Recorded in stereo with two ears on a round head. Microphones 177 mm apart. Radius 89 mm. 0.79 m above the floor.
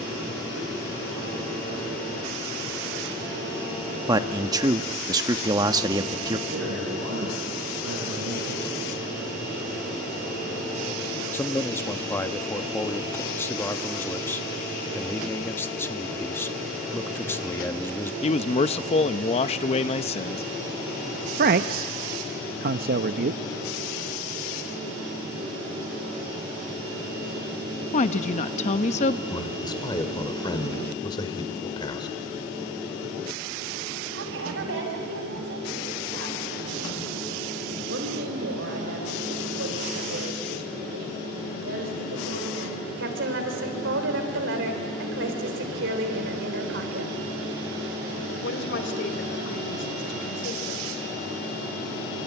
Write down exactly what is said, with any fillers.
But in truth, the scrupulosity of the pure... Some minutes went by before Foley took the cigar from his lips, and leaning against the chimney-piece, looked fixedly at his visitor. He was merciful and washed away my sins. Franks, Conseil rebuked. Why did you not tell me so? To spy upon a friend was a hateful task. Captain Levison folded up the letter and placed it securely in an inner pocket. What is my statement of my innocence to consist of?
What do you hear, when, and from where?
4.1 s a man speaking: 20° right (ahead or behind), 0.9 m
6.5 s a man speaking: 80° right, 9 m
11.3 s a man speaking: 10° left (ahead or behind), 0.8 m
18.2 s a man speaking: 30° left (ahead or behind), 0.6 m
21.4 s a man speaking: 45° right (ahead or behind), 0.6 m
27.9 s a woman speaking: 35° left (ahead or behind), 0.8 m
29.3 s a man speaking: 25° left (ahead or behind), 2.5 m
34.1 s a woman speaking: 65° right (ahead or behind), 7 m
37.9 s a woman speaking: 70° right (ahead or behind), 3.5 m
43.0 s a woman speaking: 65° right (ahead or behind), 3.5 m
48.4 s a woman speaking: 60° left (ahead or behind), 2.5 m